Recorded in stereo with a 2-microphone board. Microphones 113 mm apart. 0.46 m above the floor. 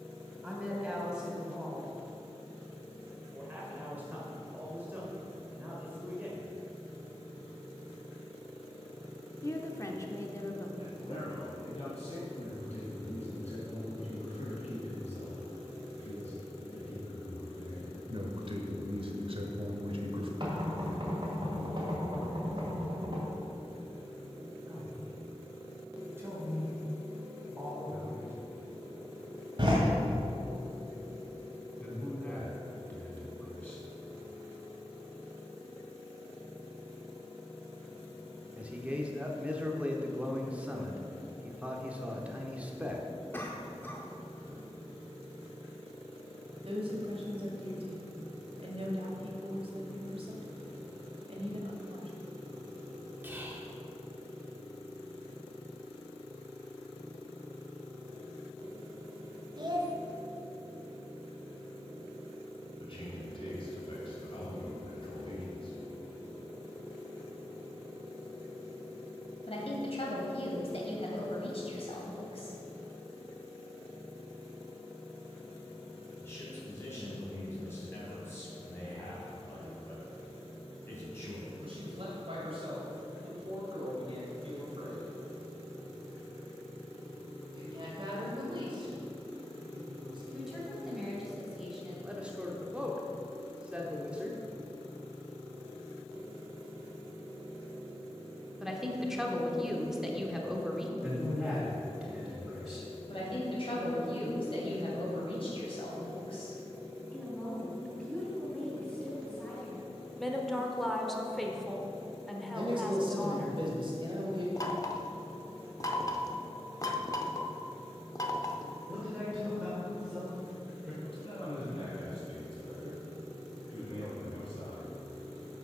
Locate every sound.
0.4 s a woman speaking: 10° right (ahead or behind), 2.5 m
3.2 s a man speaking: 15° right (ahead or behind), 2.5 m
9.4 s a woman speaking: 25° left (ahead or behind), 0.8 m
10.8 s a man speaking: 65° left (ahead or behind), 2.5 m
12.4 s a man speaking: 70° left (ahead or behind), 3 m
18.1 s a man speaking: 50° right (ahead or behind), 1.3 m
20.4 s knocking: 45° right (ahead or behind), 2.0 m
24.7 s a man speaking: 20° right (ahead or behind), 3 m
29.6 s a door slam: 45° right (ahead or behind), 2.5 m
31.8 s a man speaking: 10° left (ahead or behind), 3 m
38.6 s a man speaking: 10° right (ahead or behind), 0.8 m
43.3 s a cough: 20° left (ahead or behind), 1.0 m
46.6 s a woman speaking: 55° right (ahead or behind), 1.8 m
53.2 s whispering: 20° right (ahead or behind), 1.1 m
59.6 s a child speaking: 40° right (ahead or behind), 1.4 m
62.8 s a man speaking: 50° left (ahead or behind), 3 m
69.5 s a woman speaking: 60° left (ahead or behind), 2 m
76.2 s a man speaking: 20° left (ahead or behind), 3 m
81.6 s a man speaking: 55° right (ahead or behind), 1.9 m
87.5 s a woman speaking: 45° right (ahead or behind), 2.5 m
90.3 s a woman speaking: centre (ahead or behind), 3 m
92.0 s a woman speaking: 10° right (ahead or behind), 0.8 m
98.6 s a woman speaking: 5° right (ahead or behind), 1.1 m
101.0 s a man speaking: 5° right (ahead or behind), 2 m
103.1 s a woman speaking: 50° left (ahead or behind), 3 m
107.1 s a woman speaking: centre (ahead or behind), 3 m
110.2 s a woman speaking: centre (ahead or behind), 1.0 m
112.5 s a man speaking: 50° right (ahead or behind), 1.9 m
114.6 s knocking: 30° left (ahead or behind), 0.7 m
118.9 s a man speaking: 10° right (ahead or behind), 1.6 m
121.0 s a man speaking: 55° left (ahead or behind), 3 m